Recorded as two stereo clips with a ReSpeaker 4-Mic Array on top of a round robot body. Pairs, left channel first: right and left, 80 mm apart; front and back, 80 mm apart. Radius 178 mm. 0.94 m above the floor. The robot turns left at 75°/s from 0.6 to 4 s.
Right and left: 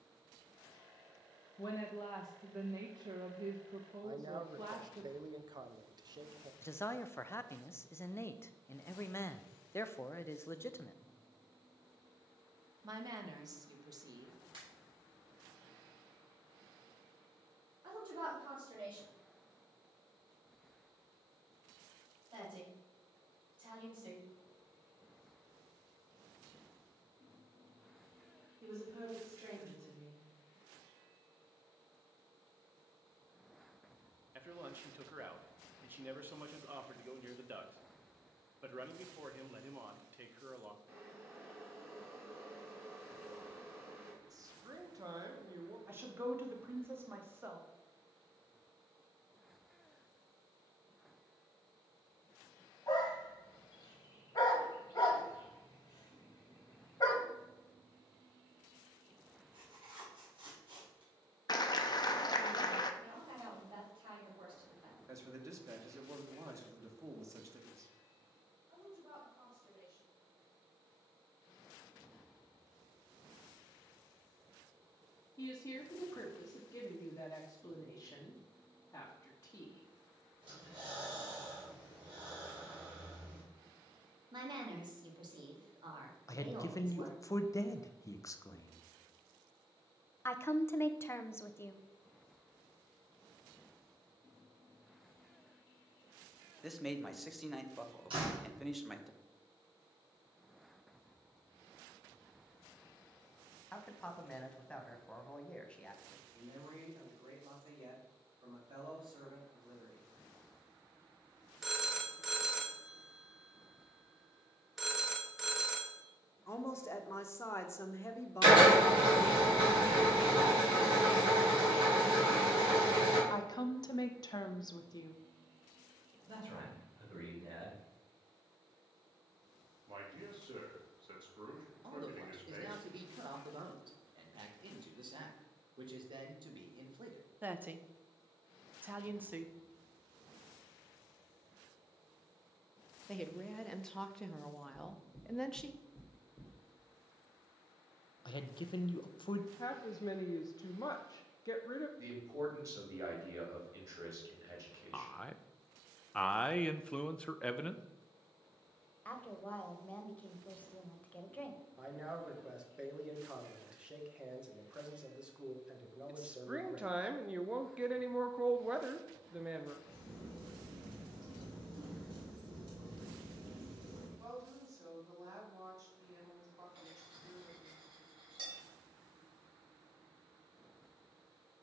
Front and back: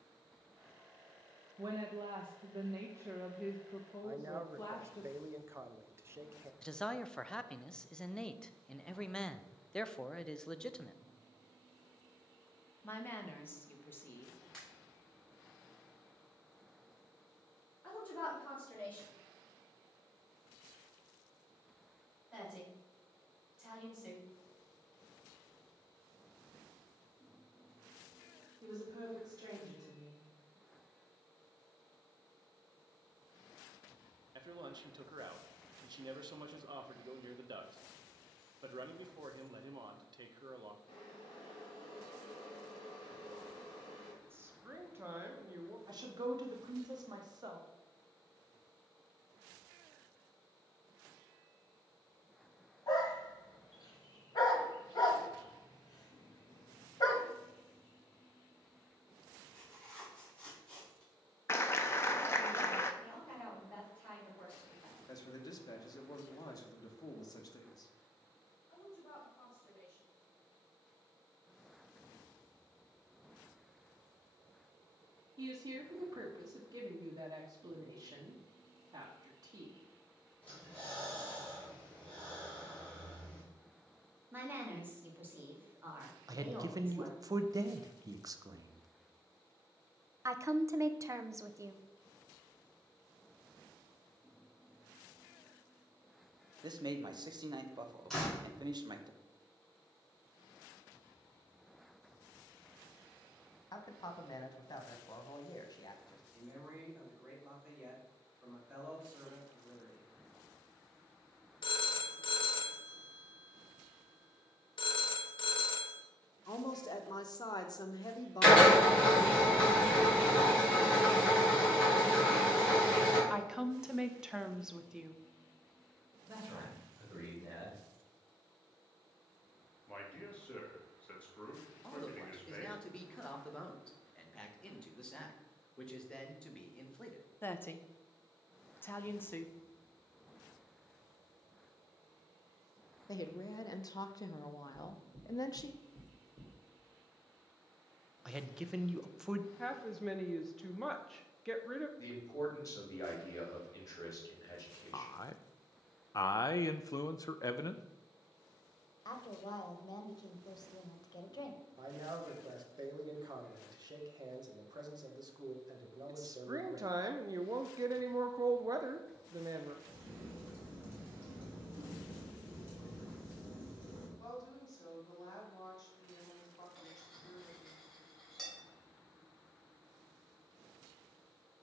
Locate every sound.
1.6 s a woman speaking: 125° right, 0.8 m; by 5.0 s 50° left, 0.8 m
4.0 s a man speaking: 120° left, 0.6 m
6.6 s a man speaking: 70° right, 0.7 m
12.8 s a woman speaking: 60° left, 1.3 m
14.5 s a pop: 80° left, 3 m
17.8 s a woman speaking: 70° left, 3 m
22.3 s a woman speaking: 100° left, 4 m
28.6 s a woman speaking: 140° left, 2.5 m
34.4 s a man speaking: 155° left, 0.8 m
40.9 s boiling: 30° left, 1.6 m
44.2 s a woman speaking: 125° left, 1.3 m
45.9 s a woman speaking: 150° left, 1.5 m
52.9 s a dog barking: 45° right, 1.2 m
59.5 s tearing paper: 75° left, 4 m
61.5 s a clap: 60° right, 0.7 m
63.0 s a woman speaking: 75° left, 4 m
65.1 s a man speaking: 35° left, 1.2 m
68.7 s a woman speaking: 50° left, 3.5 m
75.4 s a woman speaking: 150° right, 1.3 m
80.4 s breathing: 75° left, 4 m
84.3 s a woman speaking: 115° left, 1.9 m
86.3 s a man speaking: 140° right, 0.7 m
90.2 s a woman speaking: 140° right, 0.8 m
96.6 s a man speaking: 175° left, 1.0 m
98.1 s a door slam: 85° left, 3 m
103.7 s a man speaking: 15° right, 1.4 m
106.3 s a man speaking: 100° left, 3 m
111.6 s a phone ringing: straight ahead, 0.7 m
116.5 s a woman speaking: 35° right, 0.9 m
118.4 s a drill: 80° left, 3.5 m
123.3 s a woman speaking: 100° right, 0.9 m
126.3 s a man speaking: 115° left, 3 m
129.9 s a man speaking: 75° left, 1.9 m
131.8 s a man speaking: 80° left, 1.3 m
137.4 s a woman speaking: 40° left, 0.8 m
143.1 s a woman speaking: 10° right, 0.8 m
144.7 s knocking: 170° right, 2.0 m
148.2 s a man speaking: 100° right, 0.6 m
149.6 s a woman speaking: 85° right, 0.7 m
152.0 s a man speaking: 45° left, 2.5 m
154.9 s a man speaking: 15° right, 0.5 m
159.1 s a woman speaking: 20° right, 1.2 m
161.8 s a man speaking: 165° left, 1.5 m
166.1 s a woman speaking: 160° left, 0.7 m
169.8 s a crack: 115° left, 2.5 m
174.2 s a woman speaking: 40° left, 2.5 m
176.8 s cutlery clinking: 90° left, 3 m